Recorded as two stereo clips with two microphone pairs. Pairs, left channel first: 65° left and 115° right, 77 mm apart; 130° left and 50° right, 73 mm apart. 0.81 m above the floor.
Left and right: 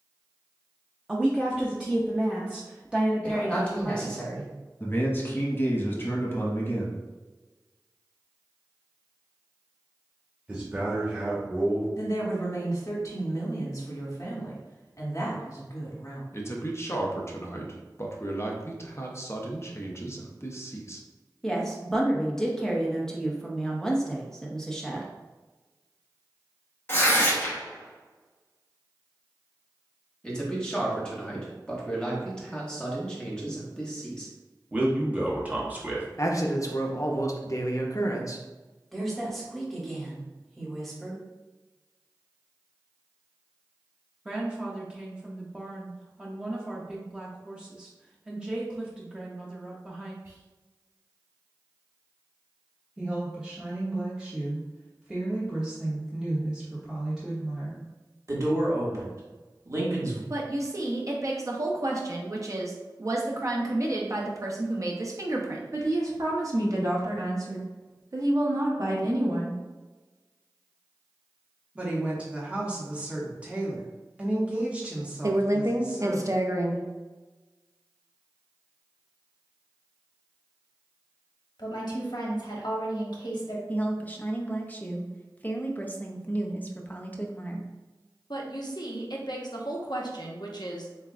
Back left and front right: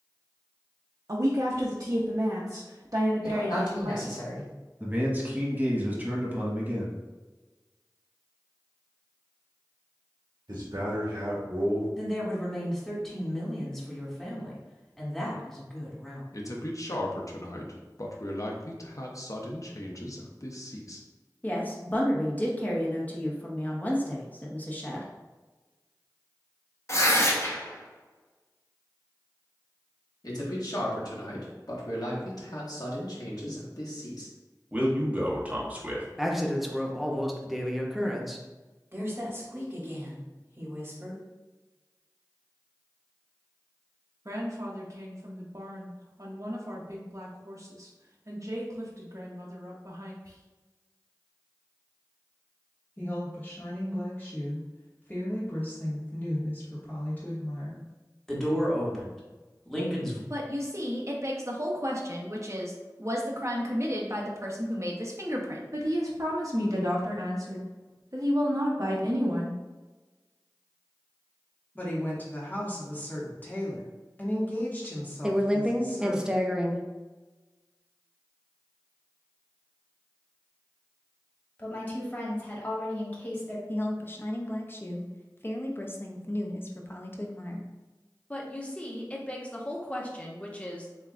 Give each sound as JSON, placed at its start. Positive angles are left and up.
{"t": 1.1, "sound": "a woman speaking", "azimuth_deg": -40, "distance_m": 0.6}
{"t": 3.2, "sound": "a man speaking", "azimuth_deg": 135, "distance_m": 1.8}
{"t": 4.8, "sound": "a man speaking", "azimuth_deg": 10, "distance_m": 1.0}
{"t": 10.5, "sound": "a man speaking", "azimuth_deg": -45, "distance_m": 1.0}
{"t": 12.0, "sound": "a woman speaking", "azimuth_deg": 50, "distance_m": 1.3}
{"t": 16.3, "sound": "a man speaking", "azimuth_deg": 110, "distance_m": 0.6}
{"t": 21.4, "sound": "a woman speaking", "azimuth_deg": 135, "distance_m": 0.8}
{"t": 26.9, "sound": "tearing paper", "azimuth_deg": 110, "distance_m": 1.0}
{"t": 30.2, "sound": "a man speaking", "azimuth_deg": 140, "distance_m": 1.2}
{"t": 34.7, "sound": "a man speaking", "azimuth_deg": -85, "distance_m": 0.9}
{"t": 36.2, "sound": "a man speaking", "azimuth_deg": 40, "distance_m": 0.6}
{"t": 38.9, "sound": "a woman speaking", "azimuth_deg": -25, "distance_m": 1.2}
{"t": 44.2, "sound": "a woman speaking", "azimuth_deg": -45, "distance_m": 0.7}
{"t": 50.2, "sound": "whispering", "azimuth_deg": -70, "distance_m": 1.7}
{"t": 53.0, "sound": "a woman speaking", "azimuth_deg": 170, "distance_m": 1.1}
{"t": 58.3, "sound": "a man speaking", "azimuth_deg": -145, "distance_m": 1.3}
{"t": 60.3, "sound": "a woman speaking", "azimuth_deg": -85, "distance_m": 0.8}
{"t": 65.7, "sound": "a woman speaking", "azimuth_deg": -80, "distance_m": 1.0}
{"t": 71.8, "sound": "a woman speaking", "azimuth_deg": 180, "distance_m": 1.1}
{"t": 75.2, "sound": "a woman speaking", "azimuth_deg": -125, "distance_m": 0.5}
{"t": 81.6, "sound": "a woman speaking", "azimuth_deg": 70, "distance_m": 1.3}
{"t": 83.7, "sound": "a woman speaking", "azimuth_deg": 115, "distance_m": 0.5}
{"t": 88.3, "sound": "a woman speaking", "azimuth_deg": 60, "distance_m": 0.7}